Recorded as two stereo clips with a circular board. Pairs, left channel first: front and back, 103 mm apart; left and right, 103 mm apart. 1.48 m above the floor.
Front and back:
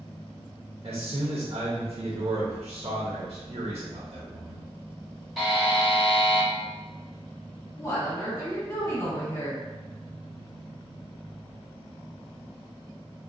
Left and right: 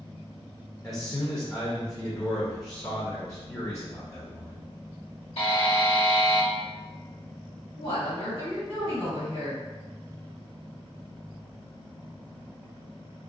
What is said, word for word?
As soon as Ivan Fyodorovich saw that I was furious about that woman... What on earth are you doing over here?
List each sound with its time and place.
0.8 s a man speaking: 150° left, 0.6 m
5.4 s a buzzer: 90° left, 1.0 m
7.8 s a woman speaking: 60° left, 1.6 m